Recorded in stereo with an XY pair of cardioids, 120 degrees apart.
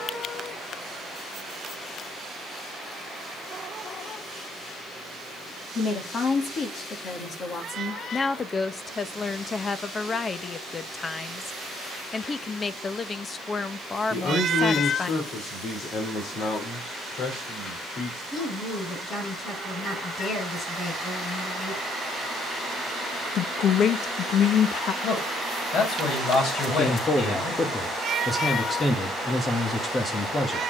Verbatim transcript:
You made a fine speech declared Mister Watson. Now the ghost has learned to have a variety of good times, and he can make the living squirm far the more satisfying. The surface of these endless mountains, pressed in the feet. He knew that Johnny Chuck would not dare disobey old man. The great green path. Oh, that's where you lost your way. Forward, quickly, his hand extended and his eyes expressing pleasure.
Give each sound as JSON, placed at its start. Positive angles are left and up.
{"t": 5.8, "sound": "a woman speaking", "azimuth_deg": 50, "distance_m": 2.5}
{"t": 8.1, "sound": "a woman speaking", "azimuth_deg": 30, "distance_m": 0.8}
{"t": 14.1, "sound": "a man speaking", "azimuth_deg": 60, "distance_m": 3.5}
{"t": 18.3, "sound": "a woman speaking", "azimuth_deg": 35, "distance_m": 5.5}
{"t": 23.4, "sound": "a woman speaking", "azimuth_deg": 55, "distance_m": 0.9}
{"t": 25.0, "sound": "a man speaking", "azimuth_deg": 60, "distance_m": 6.5}
{"t": 26.7, "sound": "a man speaking", "azimuth_deg": 30, "distance_m": 1.6}